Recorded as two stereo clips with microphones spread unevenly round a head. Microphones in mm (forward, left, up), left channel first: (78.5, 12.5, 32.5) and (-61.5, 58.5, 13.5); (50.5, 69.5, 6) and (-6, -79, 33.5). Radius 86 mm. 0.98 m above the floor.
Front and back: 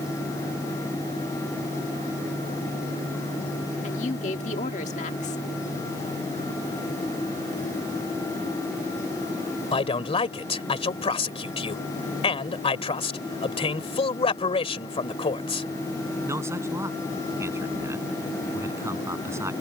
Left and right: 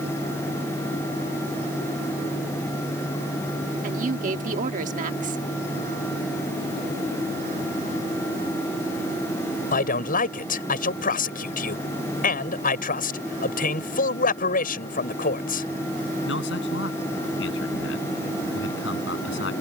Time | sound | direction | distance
3.8 | a woman speaking | 70° right | ?
9.7 | a man speaking | 35° left | ?
16.2 | a man speaking | 90° left | ?